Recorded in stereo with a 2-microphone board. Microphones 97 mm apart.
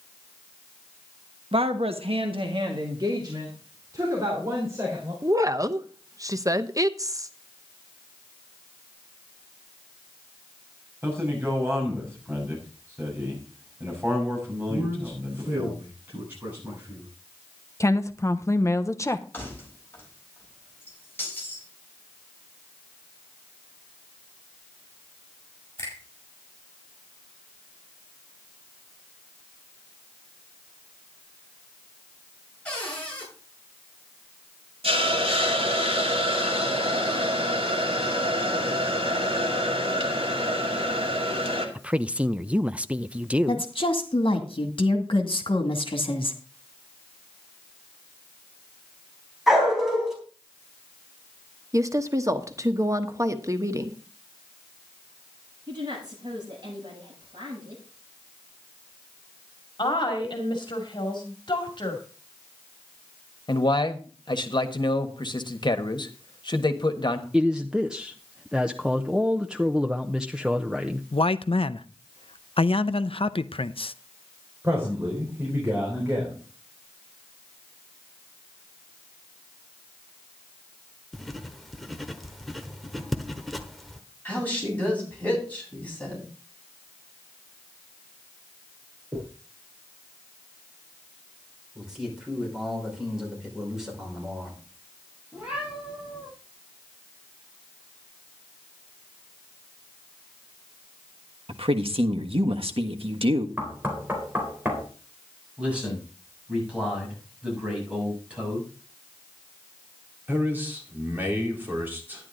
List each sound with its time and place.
1.5 s a woman speaking: 65° right (ahead or behind), 1.1 m; by 5.1 s 30° right (ahead or behind), 4.5 m
5.2 s a woman speaking: 35° right (ahead or behind), 0.8 m
11.0 s a man speaking: 25° right (ahead or behind), 6 m
14.7 s a man speaking: 20° right (ahead or behind), 9 m
17.8 s a woman speaking: 30° left (ahead or behind), 0.9 m
19.3 s keys jangling: 20° left (ahead or behind), 4 m
25.8 s a finger snap: 25° left (ahead or behind), 7 m
32.6 s a cupboard door: 15° left (ahead or behind), 9 m
34.8 s a hiss: 75° right (ahead or behind), 2.5 m
41.8 s a woman speaking: 10° right (ahead or behind), 0.5 m
43.5 s a woman speaking: 60° left (ahead or behind), 2.0 m
49.5 s a dog barking: 5° right (ahead or behind), 4 m
51.7 s a woman speaking: 30° right (ahead or behind), 1.1 m
55.7 s a woman speaking: 45° right (ahead or behind), 8.5 m
59.8 s a woman speaking: 55° left (ahead or behind), 2.5 m
63.5 s a man speaking: 50° left (ahead or behind), 1.3 m
67.3 s a man speaking: 5° right (ahead or behind), 0.6 m
71.1 s a man speaking: 70° left (ahead or behind), 0.6 m
74.6 s a man speaking: 25° right (ahead or behind), 5 m
81.1 s writing: centre (ahead or behind), 1.2 m
84.2 s a woman speaking: 15° left (ahead or behind), 8.5 m
89.1 s a dropped coin: 15° right (ahead or behind), 6 m
91.8 s a man speaking: 5° right (ahead or behind), 5 m
95.3 s a cat meowing: 10° right (ahead or behind), 7 m
101.5 s a woman speaking: 70° right (ahead or behind), 1.3 m
103.6 s knocking: 20° right (ahead or behind), 3.5 m
105.6 s a man speaking: 15° right (ahead or behind), 7.5 m
110.3 s a man speaking: 20° right (ahead or behind), 3.5 m